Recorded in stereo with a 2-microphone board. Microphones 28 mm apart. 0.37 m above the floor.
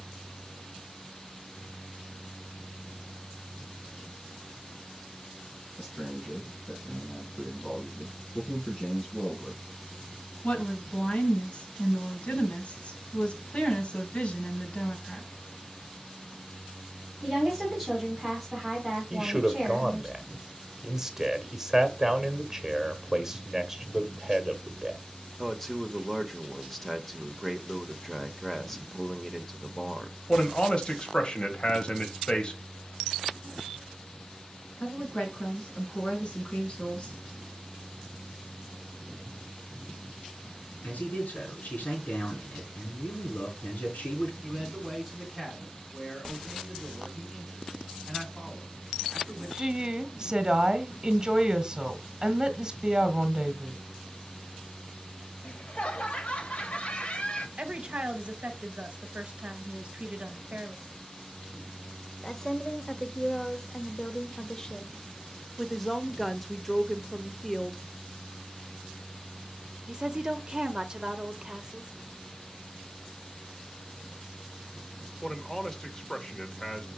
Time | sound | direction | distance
5.8 | a man speaking | 25° left (ahead or behind) | 4 m
10.4 | a woman speaking | 45° left (ahead or behind) | 2.5 m
17.2 | a woman speaking | 10° right (ahead or behind) | 3.5 m
19.1 | a man speaking | 15° right (ahead or behind) | 1.4 m
25.4 | a man speaking | 10° left (ahead or behind) | 0.9 m
30.3 | a man speaking | 35° left (ahead or behind) | 1.7 m
34.8 | a woman speaking | 40° left (ahead or behind) | 4.5 m
40.8 | a man speaking | 75° left (ahead or behind) | 3.5 m
44.4 | a man speaking | 5° right (ahead or behind) | 3.5 m
49.6 | a woman speaking | 25° right (ahead or behind) | 1.5 m
55.4 | laughter | 50° left (ahead or behind) | 1.4 m
57.6 | a woman speaking | 50° right (ahead or behind) | 1.2 m
62.2 | a woman speaking | 20° left (ahead or behind) | 0.9 m
65.6 | a woman speaking | 5° left (ahead or behind) | 0.8 m
69.9 | a woman speaking | 30° right (ahead or behind) | 1.0 m
75.2 | a man speaking | 15° left (ahead or behind) | 1.1 m